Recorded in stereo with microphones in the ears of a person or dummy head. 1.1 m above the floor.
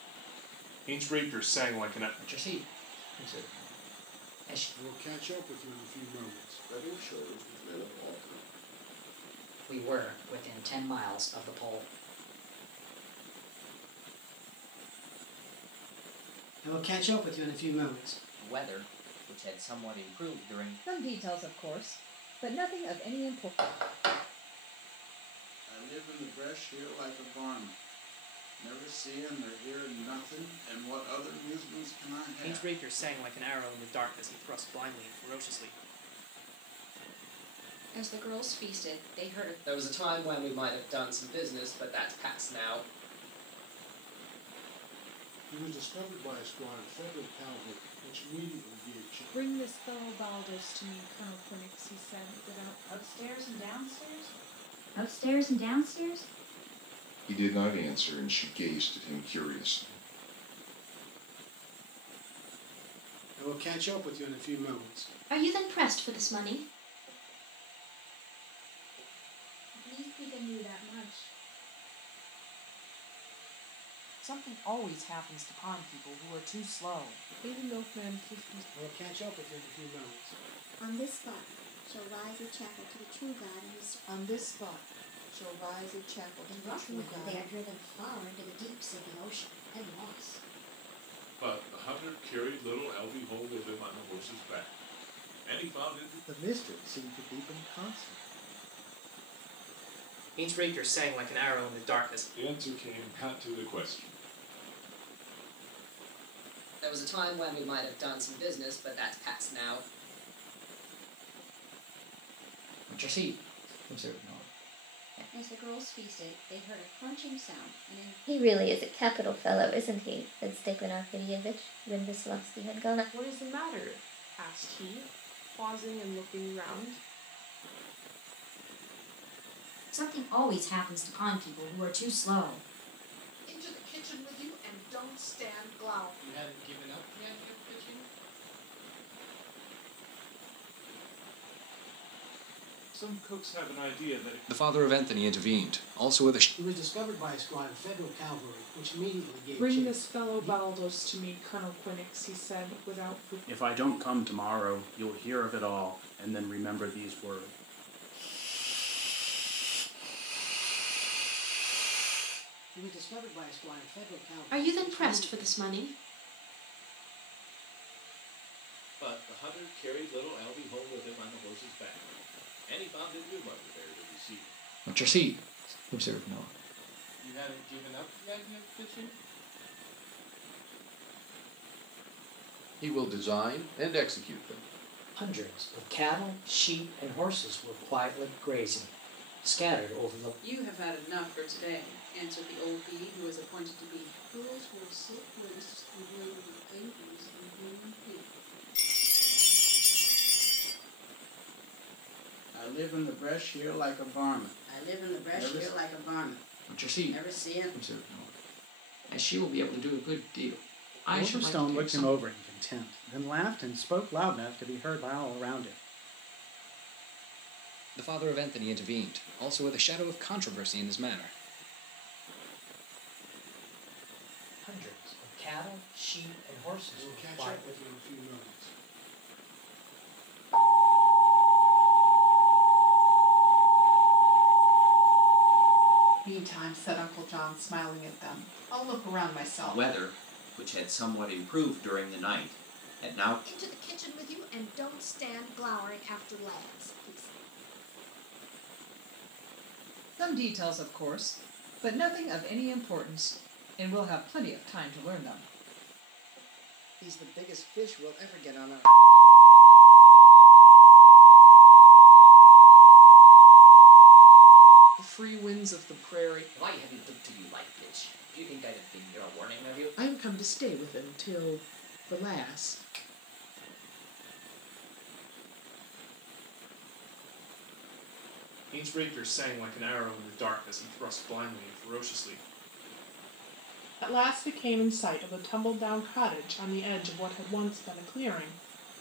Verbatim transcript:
Ancient Rapier sang like an... Just eat. That's it. We'll catch up with you in a few moments. Ready? Sure. We were within ten miles of the pole. I will catch up with you in a few moments. The weather, which had somewhat improved during... Some details, of course, but nothing of any importance. I live in the brush here like a farmer. Never seeing or hearing nothing, and what other amusements can I have? Ancient Rapier sang like an arrow in the dark as he thrust blindly and ferociously. As the girls feasted, they heard... There was a time when we might have done some business, but that's past now. He was discovered by a squad of federal cavalry, which immediately gave chase. Bring this fellow Baldus to me, Colonel Quinix, he said, without... Upstairs and downstairs? Upstairs and downstairs? He did not answer, and she gazed at him curiously. I will catch up with you in a few moments. Are you then pressed for this money? At least we can do that much. Something always happens to pond people who are too slow. Even Milkman fifties. I will catch up with you in a few moments. On this spot shall rise a chapel to the true God and his... On this spot shall rise a chapel to the true God. They are driven far into the deeps of the ocean and lost. But the hunter carried little Elvie Hole with him on the horse's back, and he found it. The mystery seemed to deepen constantly. Ancient Rapier sang like an arrow in the darkness. The answer came pat to the question. There was a time when we might have done some business, but that's past now. Jesse, observe not. As the girls feasted, they heard a crunching sound, and in... He really is a capital fellow, isn't he? Said Stepan Arkadyevich, when Veslovsky had gone up. What is the matter? Asked he, pausing and looking round. Something always happens to pond people who are too slow. Into the kitchen with you, and don't stand glow. You haven't given up yet, you pitching? Some cooks have an idea that it... The father of Anthony intervened, also with a... Sh he was discovered by a squad of federal cavalry, which immediately gave... Bring this fellow Baldus to me, Colonel Quinix, he said, without... If I don't come tomorrow, you'll hear of it all, and then remember these words. He was discovered by a squad of federal cavalry... Are you then pressed for this money? But the hunter carried little Elvie home with him on the horse's back. And he found a new mother there to receive him. Not your seat. Observe not. You haven't given up the idea of fishing? He will design and execute them. Hundreds of cattle, sheep, and horses were quietly grazing, scattered over the... You have had enough for today, answered the old bee who was appointed to be. Those who are sick raised and blue with ankles and green feet. I live in the brush here like a varmint. I live in the brush Never here like a varmint. What you see? Never see him. Observe no. As she will be able to do a good deal. I should like Stone looked him over in contempt, then laughed and spoke loud enough to be heard by all around him. The father of Anthony intervened, also with a shadow of controversy in his manner. Hundreds of cattle, sheep, and horses will catch up with you in a few moments. Meantime, said Uncle John, smiling at them, I'll look around myself. The weather, which had somewhat improved during the night, had now... Into the kitchen with you, and don't stand glowering after lads, please. Some details, of course, but nothing of any importance, and we'll have plenty of time to learn them. He's the biggest fish we'll ever get on our... The free winds of the prairie. Why have you looked to you like this? Do you think I'd have been your warning of you? I've come to stay with him till the last. Ancient Rapier sang like an arrow in the dark as he thrust blindly and ferociously. At last they came in sight of a tumble-down cottage on the edge of what had once been a clearing.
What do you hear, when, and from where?
0.9 s a man speaking: 5° left (ahead or behind), 1.4 m
2.2 s a man speaking: 45° right (ahead or behind), 2.5 m
4.8 s a man speaking: 30° right (ahead or behind), 0.7 m
6.7 s a man speaking: 50° left (ahead or behind), 1.3 m
9.7 s a man speaking: 60° right (ahead or behind), 1.1 m
16.6 s a man speaking: 65° left (ahead or behind), 1.1 m
18.4 s a man speaking: 20° right (ahead or behind), 0.8 m
20.9 s a woman speaking: 10° left (ahead or behind), 0.5 m
23.6 s knocking: 75° right (ahead or behind), 1.3 m
25.7 s a man speaking: 45° right (ahead or behind), 1.6 m
32.4 s a man speaking: 40° right (ahead or behind), 0.6 m
37.9 s a woman speaking: 65° right (ahead or behind), 1.3 m
39.7 s a man speaking: 35° right (ahead or behind), 2.5 m
45.5 s a man speaking: 35° right (ahead or behind), 1.2 m
49.3 s a woman speaking: 40° left (ahead or behind), 0.7 m
52.9 s a woman speaking: 15° left (ahead or behind), 2.5 m
54.9 s a woman speaking: 75° left (ahead or behind), 1.3 m
57.3 s a man speaking: 30° left (ahead or behind), 1.2 m
63.4 s a man speaking: 45° right (ahead or behind), 0.9 m
65.3 s a woman speaking: 40° right (ahead or behind), 1.5 m
69.7 s a woman speaking: 20° left (ahead or behind), 2.5 m
74.2 s a woman speaking: 15° left (ahead or behind), 0.7 m
77.4 s a woman speaking: 25° right (ahead or behind), 0.6 m
78.7 s a man speaking: 15° right (ahead or behind), 1.1 m
80.8 s a woman speaking: 20° left (ahead or behind), 0.6 m
84.1 s a woman speaking: 20° left (ahead or behind), 1.2 m
86.5 s a woman speaking: 15° left (ahead or behind), 2.5 m
91.4 s a man speaking: 60° right (ahead or behind), 1.3 m
96.3 s a man speaking: 15° right (ahead or behind), 0.5 m
100.4 s a man speaking: 55° right (ahead or behind), 1.2 m
102.3 s a man speaking: centre (ahead or behind), 2.5 m
106.8 s a man speaking: 65° right (ahead or behind), 1.4 m
112.9 s a man speaking: 50° right (ahead or behind), 1.1 m
115.3 s a woman speaking: 20° right (ahead or behind), 1.7 m
118.3 s a woman speaking: 10° right (ahead or behind), 0.9 m
123.1 s a woman speaking: 5° right (ahead or behind), 0.6 m
129.9 s a woman speaking: 70° left (ahead or behind), 1.4 m
133.5 s a woman speaking: 5° left (ahead or behind), 2.5 m
136.2 s a man speaking: 40° right (ahead or behind), 2.5 m
142.9 s a man speaking: 25° left (ahead or behind), 1.3 m
144.5 s a man speaking: 75° right (ahead or behind), 0.6 m
146.6 s a man speaking: 20° right (ahead or behind), 2.0 m
149.6 s a woman speaking: 35° right (ahead or behind), 1.4 m
153.5 s a man speaking: 15° right (ahead or behind), 0.6 m
158.1 s a hiss: 45° left (ahead or behind), 0.8 m
159.9 s a hiss: 10° left (ahead or behind), 2 m
162.8 s a man speaking: 25° left (ahead or behind), 2 m
164.5 s a woman speaking: 60° right (ahead or behind), 1.2 m
169.0 s a man speaking: 45° left (ahead or behind), 1.5 m
174.9 s a man speaking: 40° right (ahead or behind), 0.7 m
177.2 s a man speaking: 20° left (ahead or behind), 1.5 m
182.8 s a man speaking: centre (ahead or behind), 1.0 m
185.2 s a man speaking: 30° right (ahead or behind), 1.8 m
190.4 s a woman speaking: 60° left (ahead or behind), 1.3 m
194.3 s a woman speaking: 75° left (ahead or behind), 1.4 m
198.8 s a chime: 75° left (ahead or behind), 1.4 m
202.5 s a man speaking: 50° left (ahead or behind), 1.2 m
204.7 s a man speaking: 60° left (ahead or behind), 1.0 m
206.7 s a man speaking: 85° left, 1.1 m
211.1 s a man speaking: 10° right (ahead or behind), 0.5 m
218.0 s a man speaking: 35° right (ahead or behind), 0.6 m
224.6 s a man speaking: 5° right (ahead or behind), 2 m
226.9 s a man speaking: 40° right (ahead or behind), 2.5 m
230.5 s an alarm: 25° left (ahead or behind), 2 m
236.2 s a woman speaking: 10° left (ahead or behind), 2.5 m
239.7 s a man speaking: 75° left (ahead or behind), 1.5 m
243.4 s a woman speaking: 55° left (ahead or behind), 0.8 m
250.2 s a woman speaking: 75° right (ahead or behind), 0.9 m
257.0 s a man speaking: 60° right (ahead or behind), 1.0 m
258.9 s an alarm: 55° right (ahead or behind), 1.2 m
265.0 s a woman speaking: 20° right (ahead or behind), 0.7 m
266.6 s a man speaking: 50° right (ahead or behind), 1.1 m
270.0 s a woman speaking: 50° left (ahead or behind), 0.5 m
272.9 s a finger snap: 5° left (ahead or behind), 0.9 m
278.7 s a man speaking: 25° right (ahead or behind), 1.9 m
284.0 s a woman speaking: 30° left (ahead or behind), 1.2 m